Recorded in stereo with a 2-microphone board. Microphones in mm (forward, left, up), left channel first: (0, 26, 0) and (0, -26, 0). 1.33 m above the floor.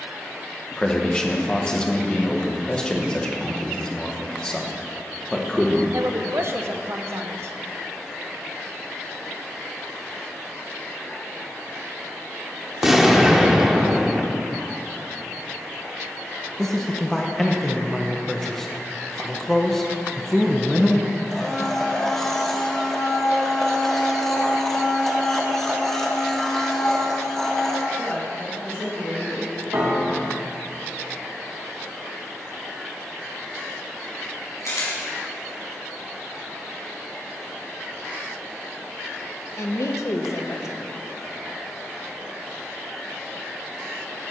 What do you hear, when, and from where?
0.7 s a man speaking: 15° left (ahead or behind), 1.3 m
5.9 s a woman speaking: 55° right (ahead or behind), 0.8 m
12.8 s an explosion: 5° right (ahead or behind), 0.9 m
16.6 s a man speaking: 10° left (ahead or behind), 0.9 m
21.3 s a blender: 10° left (ahead or behind), 1.2 m
28.0 s a woman speaking: 50° left (ahead or behind), 2.5 m
29.7 s a piano: 65° right (ahead or behind), 1.9 m
34.7 s a camera shutter: 75° left (ahead or behind), 4 m
39.6 s a woman speaking: 65° left (ahead or behind), 1.1 m